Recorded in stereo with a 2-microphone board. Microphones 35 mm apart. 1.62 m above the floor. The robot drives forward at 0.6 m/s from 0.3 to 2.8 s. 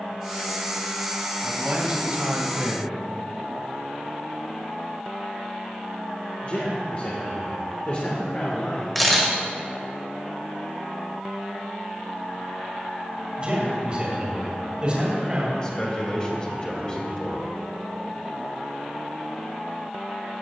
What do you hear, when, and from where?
1.4 s a man speaking: 40° right (ahead or behind), 2.5 m; by 3.1 s 55° right (ahead or behind), 1.8 m
6.4 s a man speaking: 45° left (ahead or behind), 1.6 m
8.9 s a camera shutter: centre (ahead or behind), 2 m
13.4 s a man speaking: 30° right (ahead or behind), 2.5 m
15.6 s a man speaking: 25° left (ahead or behind), 2.5 m